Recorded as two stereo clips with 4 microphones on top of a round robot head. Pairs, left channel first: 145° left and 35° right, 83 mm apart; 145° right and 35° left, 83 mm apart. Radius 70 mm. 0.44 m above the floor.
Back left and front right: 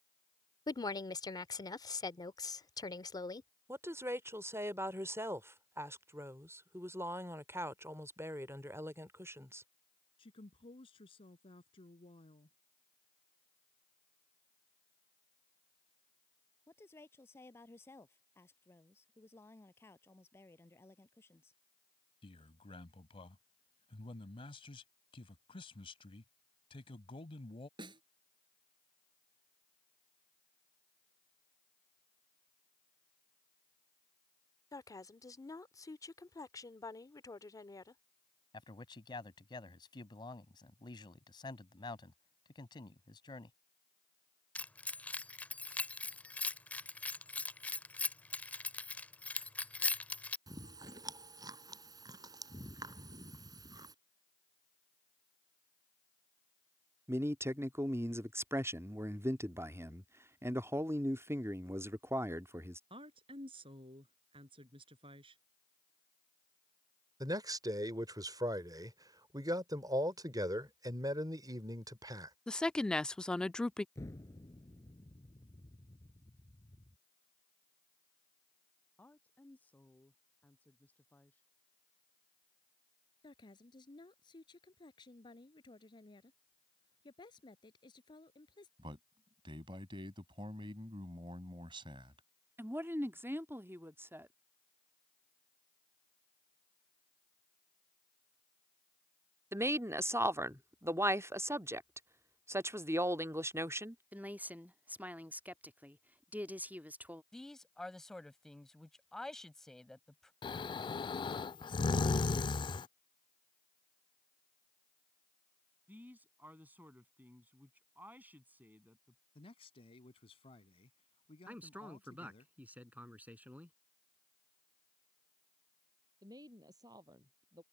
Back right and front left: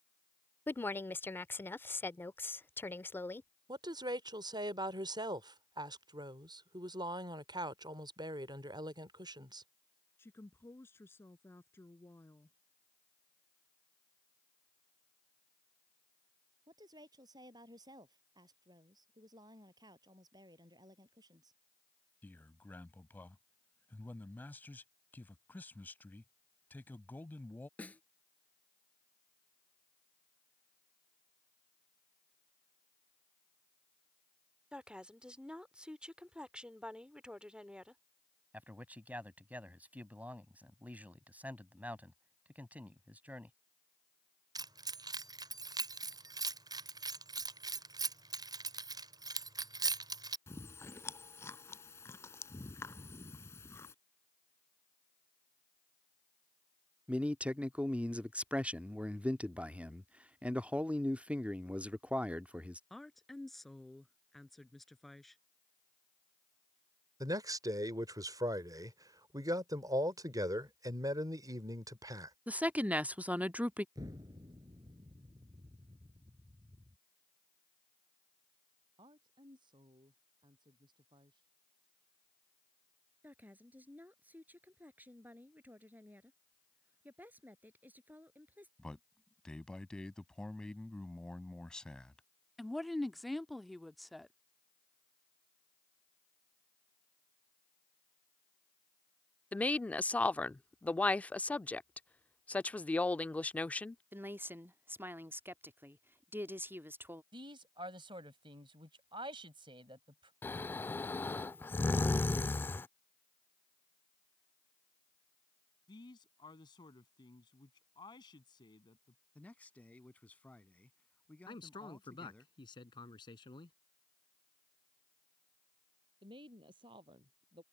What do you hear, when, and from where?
0.7 s a woman speaking: 160° left
3.7 s a woman speaking: 15° left
10.2 s a woman speaking: 155° left
16.7 s a woman speaking: 80° left
22.2 s a man speaking: 150° left
27.8 s a snare drum: 70° right
34.7 s a woman speaking: 110° left
38.5 s a man speaking: 110° left
44.5 s keys jangling: 70° left
50.5 s chewing: 85° right
57.1 s a man speaking: 25° right
62.9 s a woman speaking: 55° right
67.2 s a man speaking: straight ahead
72.5 s a woman speaking: 75° left
74.0 s an explosion: 85° left
79.0 s a woman speaking: 70° left
83.2 s a woman speaking: 105° left
88.8 s a man speaking: 60° right
92.6 s a woman speaking: 55° right
99.5 s a woman speaking: 80° right
104.1 s a woman speaking: 10° left
107.3 s a man speaking: 55° left
110.4 s snoring: 155° left
115.9 s a man speaking: 110° right
119.3 s a man speaking: 145° left
121.5 s a man speaking: 110° right
126.2 s a woman speaking: 10° left